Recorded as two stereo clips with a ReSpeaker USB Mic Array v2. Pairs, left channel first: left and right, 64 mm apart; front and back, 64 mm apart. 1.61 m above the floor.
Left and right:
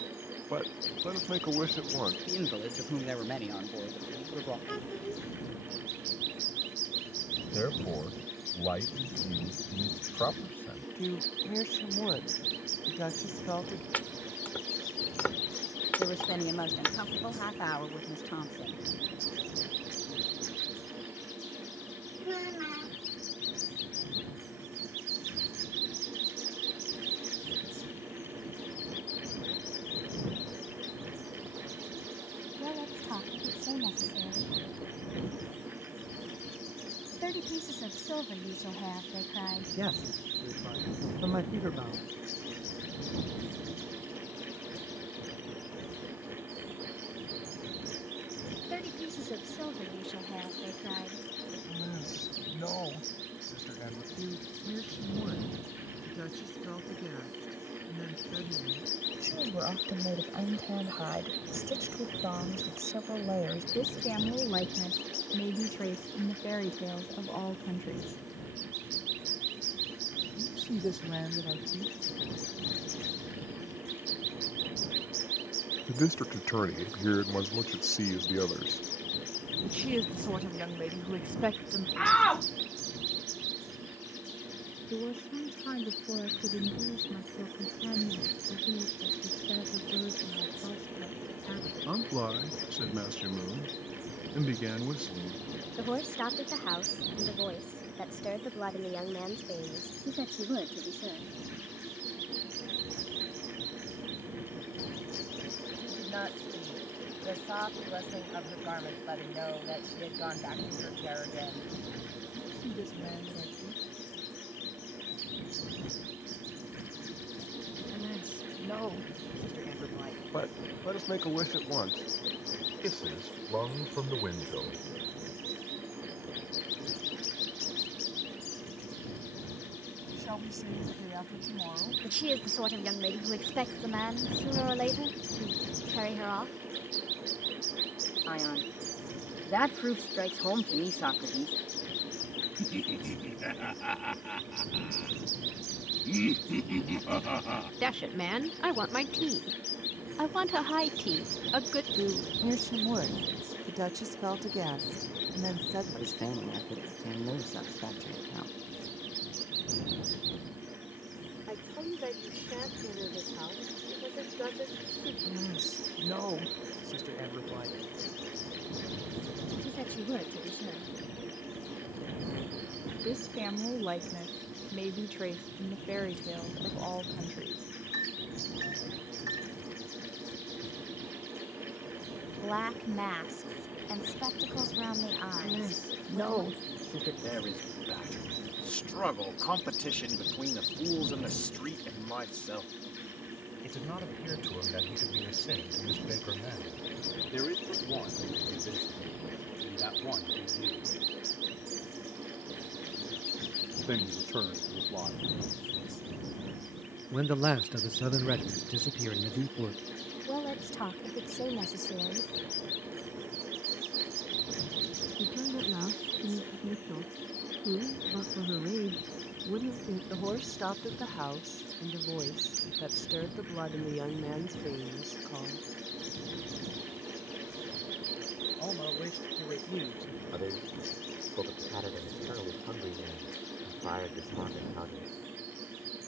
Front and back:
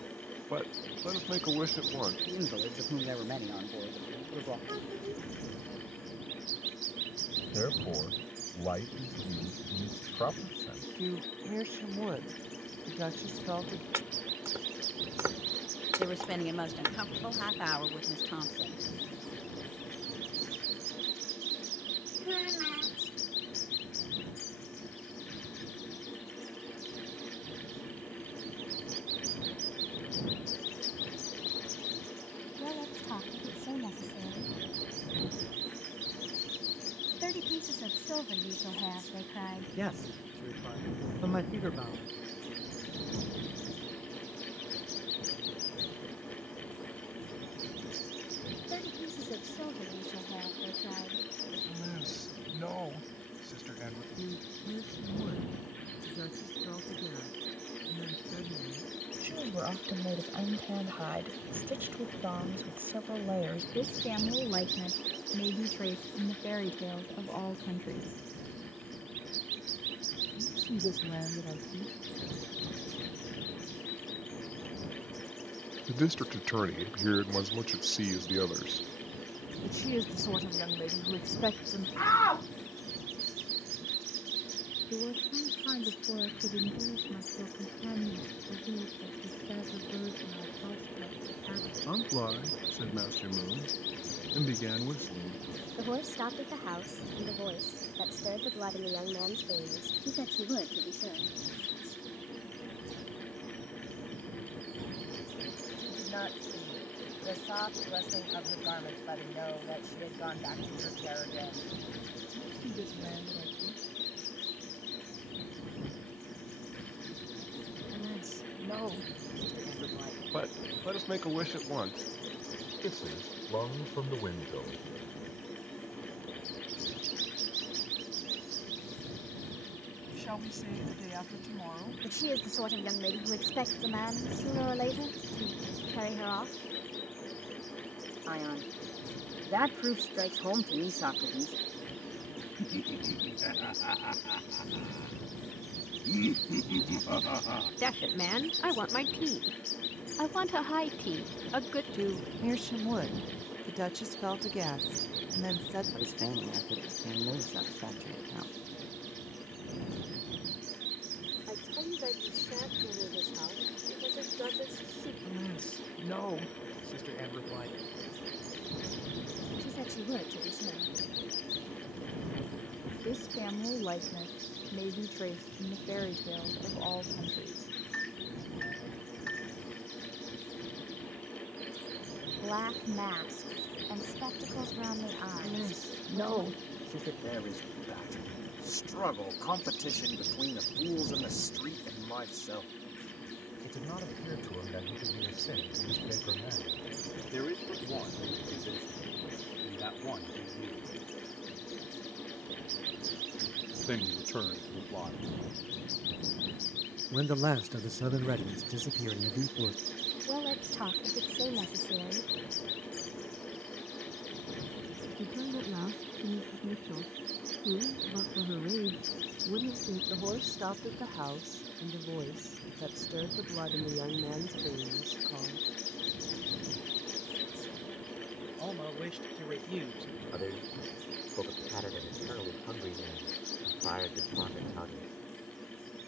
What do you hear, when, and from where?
0.5 s a man speaking: 130° right
2.3 s a man speaking: 175° right
4.7 s a child speaking: 170° left
7.5 s a man speaking: 35° left
10.9 s a woman speaking: 130° left
13.9 s chopping: 150° left
16.0 s a woman speaking: 95° left
22.2 s a child speaking: 115° right
32.6 s a woman speaking: 45° right
37.2 s a woman speaking: 55° left
39.8 s a man speaking: 85° right
48.7 s a woman speaking: straight ahead
51.7 s a man speaking: 90° left
54.1 s a woman speaking: 5° right
59.2 s a woman speaking: 125° right
63.7 s a woman speaking: 55° left
70.4 s a man speaking: 10° right
75.9 s a man speaking: 95° left
79.6 s a woman speaking: 25° right
82.0 s a shout: 15° left
84.9 s a woman speaking: 55° left
91.9 s a man speaking: 25° right
95.8 s a woman speaking: 165° left
100.0 s a woman speaking: 45° right
105.8 s a woman speaking: 35° right
112.3 s a man speaking: 105° left
117.9 s a man speaking: 155° right
120.3 s a man speaking: 100° left
122.8 s a man speaking: 10° right
130.2 s a woman speaking: 90° right
132.0 s a woman speaking: 25° right
138.3 s a man speaking: 145° left
142.6 s laughter: 15° left
147.8 s a woman speaking: 25° right
151.9 s a woman speaking: 100° right
155.9 s a man speaking: 130° left
161.5 s a woman speaking: 150° right
165.2 s a man speaking: 70° right
169.6 s a woman speaking: 30° left
173.0 s a woman speaking: 15° right
177.9 s a microwave: 75° right
182.4 s a woman speaking: 175° right
185.4 s a man speaking: 150° right
187.2 s a man speaking: 20° left
193.6 s a man speaking: 5° right
197.3 s a man speaking: 45° left
203.9 s a man speaking: 70° right
207.1 s a man speaking: 160° right
210.3 s a woman speaking: 120° left
215.2 s a woman speaking: 145° right
220.1 s a woman speaking: straight behind
228.6 s a man speaking: 105° left
230.3 s a man speaking: 75° right